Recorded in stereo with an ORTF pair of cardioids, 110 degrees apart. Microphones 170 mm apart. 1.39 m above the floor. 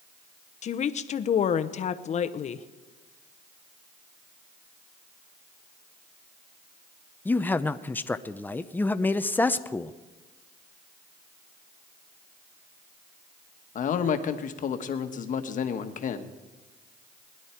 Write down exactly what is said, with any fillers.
She reached her door and tapped lightly. You have not constructed life. You have made a cesspool. I honor my country's public servants as much as anyone can.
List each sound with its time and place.
0.6 s a woman speaking: 45° left, 0.9 m
7.2 s a man speaking: 10° left, 0.6 m
13.8 s a man speaking: 50° left, 1.3 m